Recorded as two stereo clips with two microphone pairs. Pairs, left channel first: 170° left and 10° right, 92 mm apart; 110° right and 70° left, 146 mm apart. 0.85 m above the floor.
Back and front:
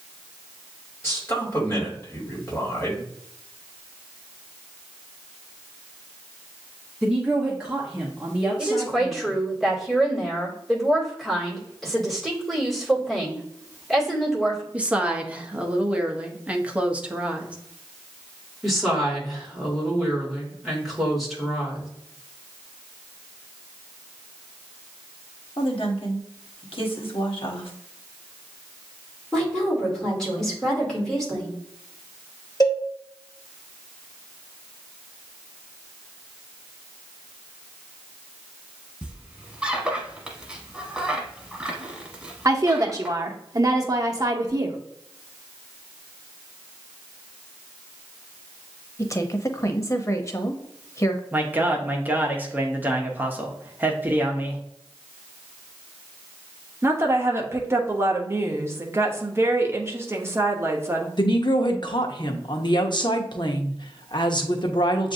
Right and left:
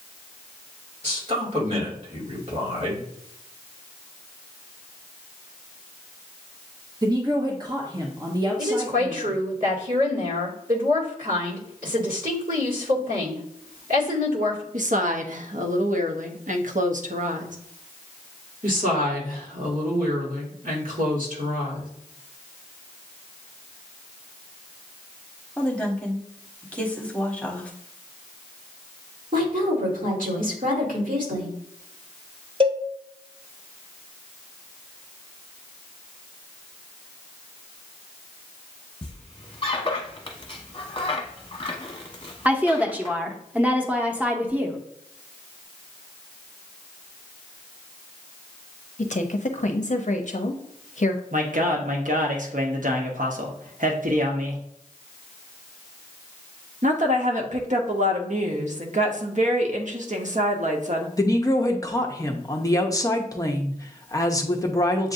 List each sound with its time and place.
1.0 s a man speaking: 110° left, 2.5 m
7.0 s a woman speaking: 55° left, 0.9 m
8.6 s a woman speaking: 85° left, 2 m
14.7 s a woman speaking: 65° left, 0.8 m
18.6 s a woman speaking: 80° left, 2 m
25.6 s a woman speaking: 170° left, 1.2 m
29.3 s a woman speaking: 85° left, 2.5 m
32.6 s a cowbell: 120° left, 1.2 m
39.0 s a squeak: 80° right, 0.9 m
42.5 s a woman speaking: straight ahead, 0.9 m
49.0 s a woman speaking: 130° right, 0.7 m
51.3 s a man speaking: 55° left, 1.0 m
56.8 s a woman speaking: 50° left, 0.9 m
61.2 s a woman speaking: 170° right, 0.8 m